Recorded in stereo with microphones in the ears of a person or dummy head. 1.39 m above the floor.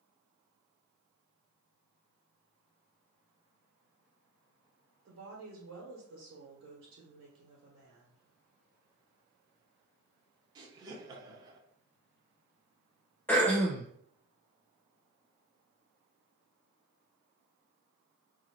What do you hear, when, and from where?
5.0 s a woman speaking: 70° right (ahead or behind), 1.1 m
10.6 s laughter: 20° right (ahead or behind), 0.7 m
13.3 s throat clearing: 10° left (ahead or behind), 0.6 m